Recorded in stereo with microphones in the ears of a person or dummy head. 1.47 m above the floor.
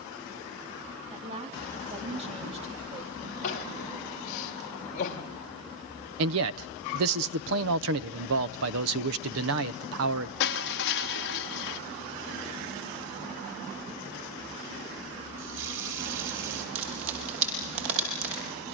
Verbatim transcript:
At last, sudden change took place. And yet, this is the plain alternative involved by those who wish to deny it the power.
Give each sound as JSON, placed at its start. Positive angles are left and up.
{"t": 1.1, "sound": "a woman speaking", "side_deg": -30, "distance_m": 3.5}
{"t": 3.4, "sound": "crying", "side_deg": 40, "distance_m": 2.0}
{"t": 6.2, "sound": "a man speaking", "side_deg": -70, "distance_m": 0.7}
{"t": 10.4, "sound": "crushing", "side_deg": 60, "distance_m": 1.0}
{"t": 15.4, "sound": "a running tap", "side_deg": -70, "distance_m": 6.5}
{"t": 16.8, "sound": "frying", "side_deg": -75, "distance_m": 7.5}